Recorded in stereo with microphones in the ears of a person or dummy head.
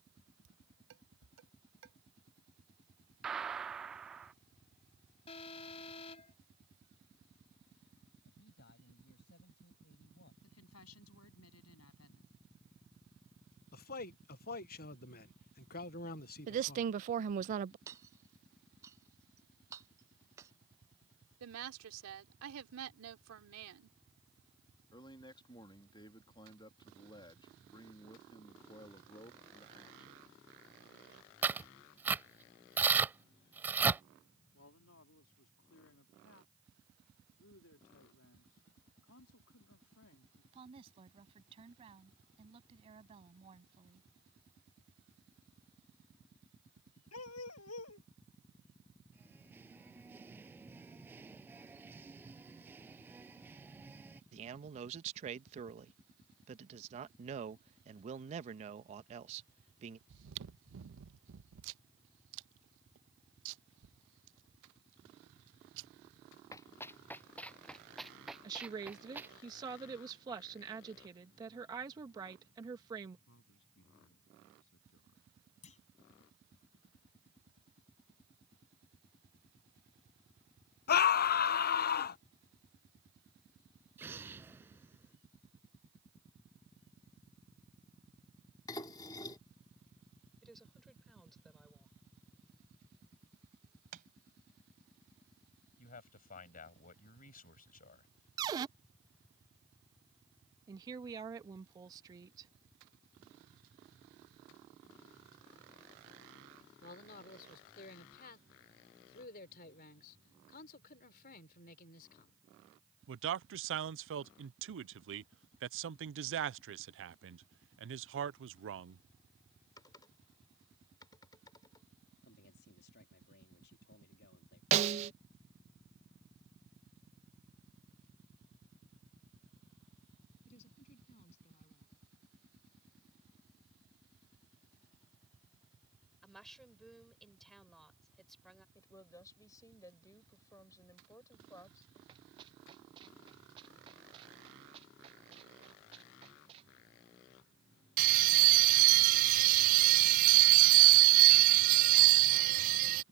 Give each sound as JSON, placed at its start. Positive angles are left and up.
{"t": 0.5, "sound": "dishes clattering", "side_deg": -80}
{"t": 3.2, "sound": "a gunshot", "side_deg": -5}
{"t": 5.3, "sound": "an alarm", "side_deg": 35}
{"t": 8.2, "sound": "a man speaking", "side_deg": 60}
{"t": 10.4, "sound": "a woman speaking", "side_deg": 85}
{"t": 13.7, "sound": "a man speaking", "side_deg": 50}
{"t": 16.5, "sound": "a woman speaking", "side_deg": -45}
{"t": 17.9, "sound": "hammering", "side_deg": -15}
{"t": 21.4, "sound": "a woman speaking", "side_deg": -85}
{"t": 24.9, "sound": "a man speaking", "side_deg": 25}
{"t": 31.4, "sound": "tearing paper", "side_deg": -15}
{"t": 34.5, "sound": "a man speaking", "side_deg": 75}
{"t": 40.5, "sound": "a woman speaking", "side_deg": -30}
{"t": 47.1, "sound": "a dog barking", "side_deg": 85}
{"t": 49.1, "sound": "singing", "side_deg": -10}
{"t": 54.3, "sound": "a man speaking", "side_deg": -40}
{"t": 60.1, "sound": "chewing", "side_deg": -75}
{"t": 66.5, "sound": "running footsteps", "side_deg": 20}
{"t": 68.4, "sound": "a woman speaking", "side_deg": -25}
{"t": 73.3, "sound": "a man speaking", "side_deg": 70}
{"t": 75.6, "sound": "a clunk", "side_deg": 35}
{"t": 80.9, "sound": "a scream", "side_deg": 50}
{"t": 84.0, "sound": "an explosion", "side_deg": -15}
{"t": 88.7, "sound": "dishes clattering", "side_deg": 20}
{"t": 90.4, "sound": "a woman speaking", "side_deg": 5}
{"t": 93.9, "sound": "chopping", "side_deg": -45}
{"t": 95.8, "sound": "a man speaking", "side_deg": 45}
{"t": 98.4, "sound": "a cupboard door", "side_deg": -20}
{"t": 100.7, "sound": "a woman speaking", "side_deg": -20}
{"t": 106.8, "sound": "a man speaking", "side_deg": 50}
{"t": 113.1, "sound": "a man speaking", "side_deg": -60}
{"t": 119.8, "sound": "typing on a keyboard", "side_deg": 20}
{"t": 122.2, "sound": "a man speaking", "side_deg": 55}
{"t": 124.7, "sound": "a snare drum", "side_deg": -40}
{"t": 130.5, "sound": "a woman speaking", "side_deg": 40}
{"t": 136.2, "sound": "a woman speaking", "side_deg": 5}
{"t": 138.8, "sound": "a woman speaking", "side_deg": 20}
{"t": 142.1, "sound": "running footsteps", "side_deg": -25}
{"t": 148.0, "sound": "a bell", "side_deg": -50}